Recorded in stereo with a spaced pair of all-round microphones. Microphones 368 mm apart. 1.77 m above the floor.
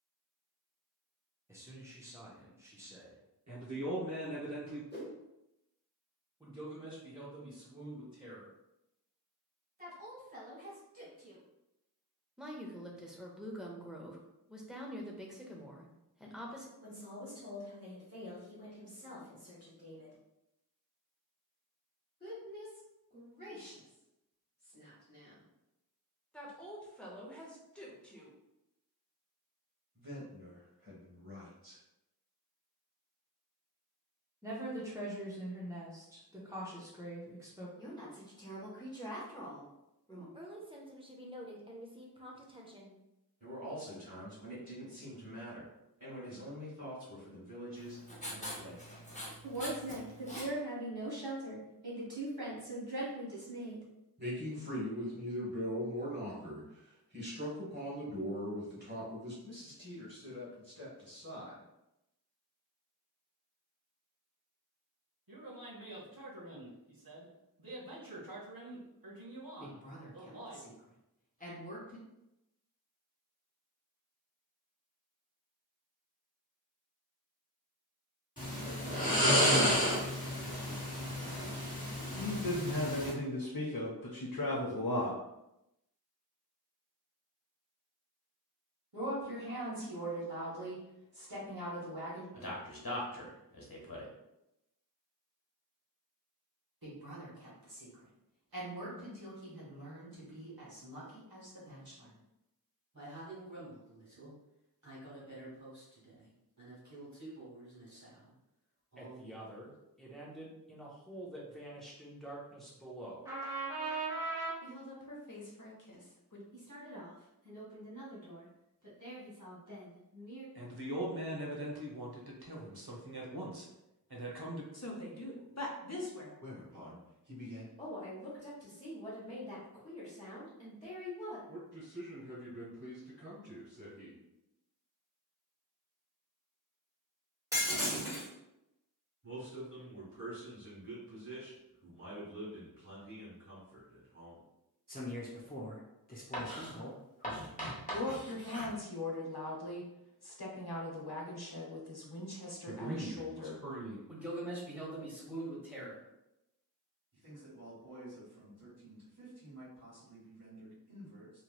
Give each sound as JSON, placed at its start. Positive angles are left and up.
{"t": 1.5, "sound": "a man speaking", "side_deg": -5, "distance_m": 0.7}
{"t": 3.5, "sound": "a man speaking", "side_deg": -45, "distance_m": 0.8}
{"t": 4.9, "sound": "a whoosh", "side_deg": 25, "distance_m": 0.7}
{"t": 6.4, "sound": "a man speaking", "side_deg": -10, "distance_m": 0.9}
{"t": 9.8, "sound": "a woman speaking", "side_deg": -20, "distance_m": 1.4}
{"t": 12.4, "sound": "a woman speaking", "side_deg": 0, "distance_m": 0.6}
{"t": 16.8, "sound": "a woman speaking", "side_deg": -40, "distance_m": 1.3}
{"t": 22.2, "sound": "a woman speaking", "side_deg": 25, "distance_m": 1.0}
{"t": 26.3, "sound": "a woman speaking", "side_deg": 5, "distance_m": 0.7}
{"t": 29.9, "sound": "a man speaking", "side_deg": -30, "distance_m": 1.4}
{"t": 34.4, "sound": "a woman speaking", "side_deg": -10, "distance_m": 0.7}
{"t": 37.8, "sound": "a woman speaking", "side_deg": 10, "distance_m": 1.0}
{"t": 40.4, "sound": "a woman speaking", "side_deg": -15, "distance_m": 0.5}
{"t": 43.4, "sound": "a man speaking", "side_deg": -40, "distance_m": 1.4}
{"t": 47.8, "sound": "writing", "side_deg": 20, "distance_m": 0.7}
{"t": 49.4, "sound": "a woman speaking", "side_deg": -80, "distance_m": 1.2}
{"t": 54.2, "sound": "a man speaking", "side_deg": -25, "distance_m": 1.3}
{"t": 59.4, "sound": "a man speaking", "side_deg": -40, "distance_m": 1.4}
{"t": 65.3, "sound": "a man speaking", "side_deg": -60, "distance_m": 1.0}
{"t": 69.6, "sound": "a woman speaking", "side_deg": 20, "distance_m": 0.6}
{"t": 78.4, "sound": "snoring", "side_deg": 20, "distance_m": 1.3}
{"t": 82.2, "sound": "a man speaking", "side_deg": 60, "distance_m": 0.5}
{"t": 88.9, "sound": "a woman speaking", "side_deg": -65, "distance_m": 1.4}
{"t": 92.3, "sound": "a man speaking", "side_deg": 60, "distance_m": 1.0}
{"t": 96.8, "sound": "a woman speaking", "side_deg": -65, "distance_m": 1.4}
{"t": 102.9, "sound": "a man speaking", "side_deg": -45, "distance_m": 1.6}
{"t": 109.0, "sound": "a man speaking", "side_deg": 0, "distance_m": 0.7}
{"t": 113.2, "sound": "a trumpet", "side_deg": -10, "distance_m": 1.0}
{"t": 114.6, "sound": "a woman speaking", "side_deg": 50, "distance_m": 0.8}
{"t": 116.5, "sound": "a woman speaking", "side_deg": -50, "distance_m": 2.0}
{"t": 120.5, "sound": "a man speaking", "side_deg": -75, "distance_m": 0.8}
{"t": 124.7, "sound": "a woman speaking", "side_deg": 45, "distance_m": 0.6}
{"t": 126.4, "sound": "a man speaking", "side_deg": -50, "distance_m": 1.0}
{"t": 127.8, "sound": "a woman speaking", "side_deg": 20, "distance_m": 1.0}
{"t": 131.5, "sound": "a man speaking", "side_deg": -55, "distance_m": 1.7}
{"t": 137.5, "sound": "breaking glass", "side_deg": -10, "distance_m": 1.6}
{"t": 139.2, "sound": "a man speaking", "side_deg": -45, "distance_m": 1.5}
{"t": 144.9, "sound": "a man speaking", "side_deg": 25, "distance_m": 0.5}
{"t": 146.3, "sound": "writing", "side_deg": 20, "distance_m": 1.0}
{"t": 147.9, "sound": "a woman speaking", "side_deg": 75, "distance_m": 0.8}
{"t": 152.7, "sound": "a man speaking", "side_deg": -55, "distance_m": 1.9}
{"t": 154.1, "sound": "a man speaking", "side_deg": -5, "distance_m": 1.1}
{"t": 157.1, "sound": "a man speaking", "side_deg": -50, "distance_m": 1.4}